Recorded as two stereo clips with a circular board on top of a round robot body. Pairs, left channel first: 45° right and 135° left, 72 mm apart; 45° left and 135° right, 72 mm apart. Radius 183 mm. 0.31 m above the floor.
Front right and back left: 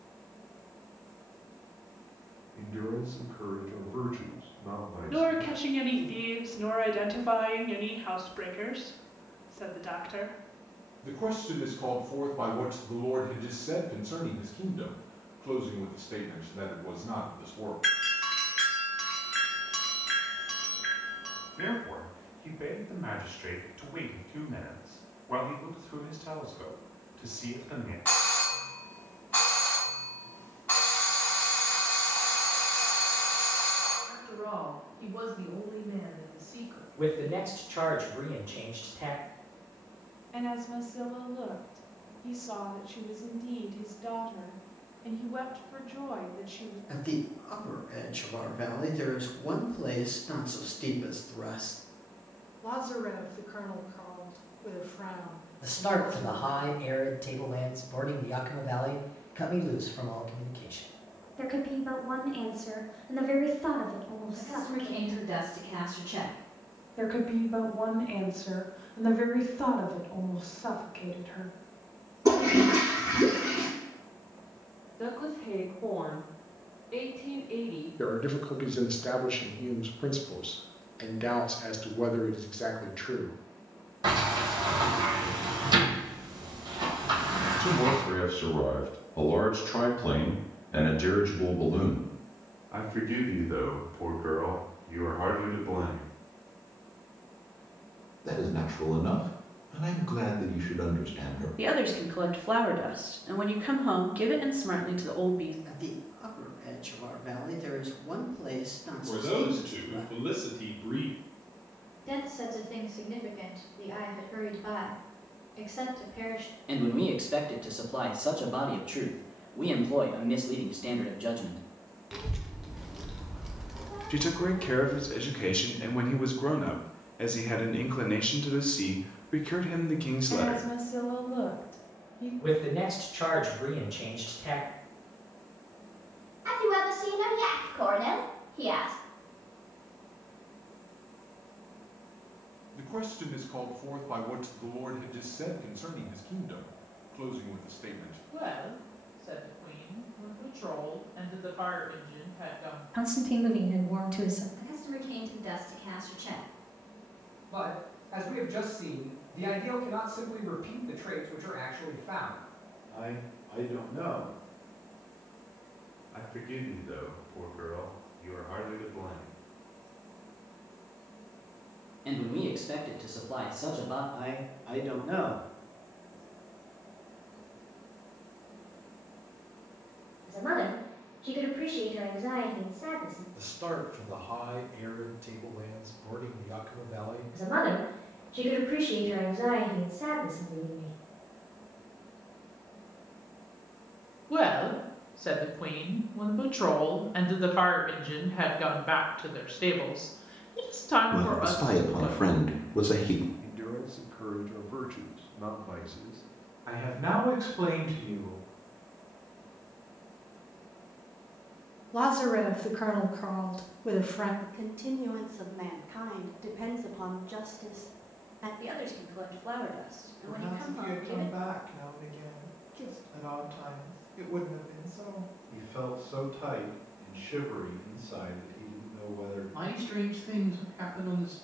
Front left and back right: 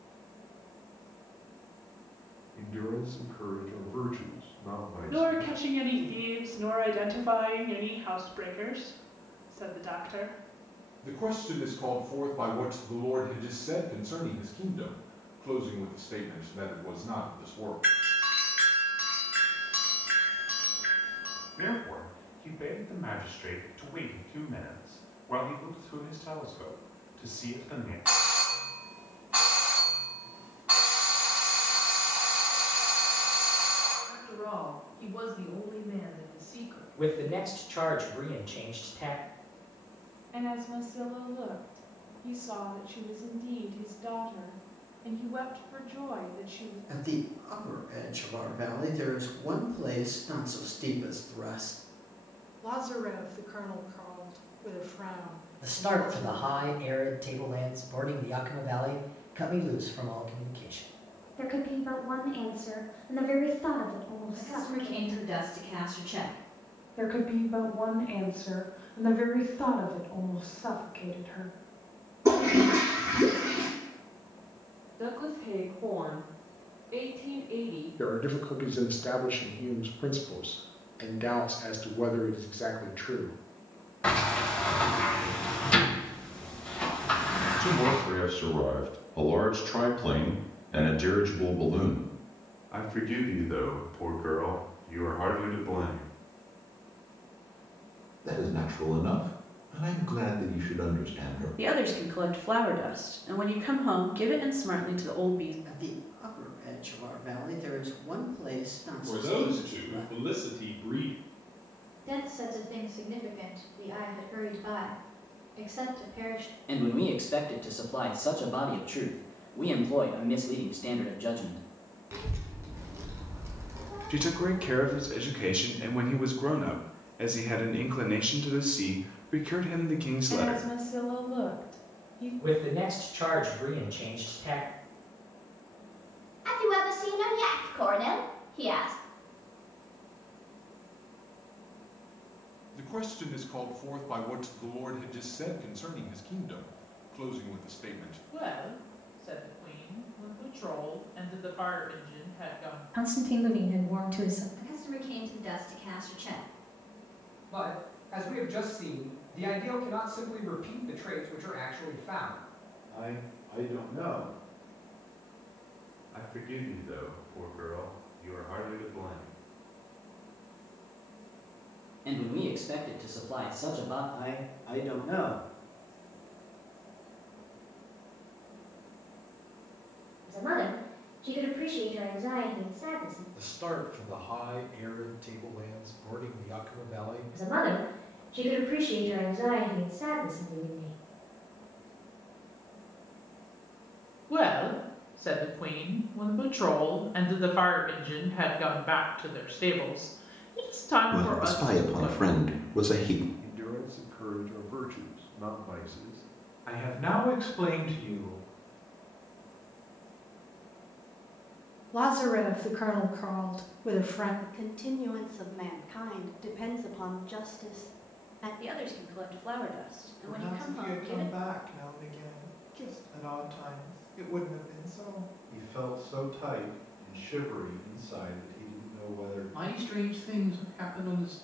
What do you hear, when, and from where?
2.5 s a man speaking: 100° left, 1.8 m
5.1 s a woman speaking: 140° right, 1.1 m
11.0 s a man speaking: straight behind, 1.1 m
17.8 s a doorbell: 140° right, 1.4 m
21.6 s a man speaking: 80° left, 1.6 m
28.1 s a doorbell: 90° right, 1.4 m
34.1 s a woman speaking: 100° left, 1.9 m
37.0 s a man speaking: 130° left, 1.6 m
40.3 s a woman speaking: 135° right, 1.3 m
46.9 s a man speaking: 110° right, 1.2 m
52.6 s a woman speaking: 60° right, 0.9 m
55.6 s a man speaking: 95° right, 1.2 m
61.4 s a woman speaking: 30° left, 1.3 m
64.3 s a woman speaking: 165° left, 1.6 m
67.0 s a woman speaking: 20° left, 1.5 m
72.2 s a toilet flushing: 175° left, 1.7 m
75.0 s a woman speaking: 145° right, 2 m
78.0 s a man speaking: 15° left, 0.9 m
84.0 s a sliding door: 120° left, 0.7 m
87.6 s a man speaking: 30° right, 1.1 m
92.7 s a man speaking: 125° left, 1.4 m
98.2 s a man speaking: 125° right, 1.3 m
101.6 s a woman speaking: 170° right, 1.0 m
105.7 s a man speaking: 160° right, 1.3 m
109.1 s a man speaking: 155° right, 1.7 m
112.1 s a woman speaking: 125° right, 1.2 m
116.7 s a man speaking: 75° left, 1.1 m
122.1 s a child speaking: 145° right, 0.8 m
124.1 s a man speaking: 95° right, 0.9 m
130.3 s a woman speaking: 15° right, 1.1 m
132.4 s a man speaking: 140° right, 1.9 m
136.4 s a woman speaking: 125° left, 1.9 m
142.8 s a man speaking: 120° left, 1.0 m
148.3 s a woman speaking: 115° left, 2.0 m
152.9 s a woman speaking: 160° right, 1.3 m
154.6 s a woman speaking: 165° left, 2.0 m
157.5 s a man speaking: 155° left, 2 m
162.9 s a man speaking: 160° right, 1.9 m
166.1 s a man speaking: 130° right, 1.3 m
172.1 s a man speaking: 155° right, 1.1 m
174.1 s a man speaking: 65° left, 1.1 m
180.3 s a woman speaking: 145° right, 2 m
183.3 s a man speaking: 170° left, 1.2 m
187.3 s a woman speaking: straight behind, 1.7 m
194.3 s a woman speaking: 15° left, 1.0 m
201.1 s a man speaking: 25° right, 0.9 m
203.4 s a man speaking: 165° right, 0.9 m
206.7 s a man speaking: 115° left, 1.4 m
211.9 s a woman speaking: 10° left, 1.0 m
214.4 s a woman speaking: 105° left, 1.1 m
218.6 s a woman speaking: 155° left, 1.1 m
220.3 s a woman speaking: 125° left, 1.0 m
225.5 s a man speaking: 170° right, 1.9 m
229.5 s a man speaking: 160° left, 1.9 m